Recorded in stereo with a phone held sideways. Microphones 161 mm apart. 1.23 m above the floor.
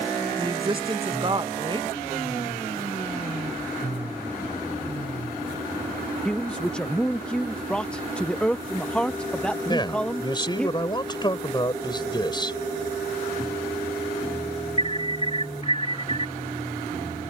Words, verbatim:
the existence of God, right? Cubes, which are moon cubes brought to the earth in the heart of that blue now, column. You see, what I want to talk about is this.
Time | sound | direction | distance
0.4 | a woman speaking | 30° right (ahead or behind) | ?
6.2 | a man speaking | 5° left (ahead or behind) | ?
9.7 | a man speaking | 25° left (ahead or behind) | ?
14.8 | an alarm | 40° left (ahead or behind) | ?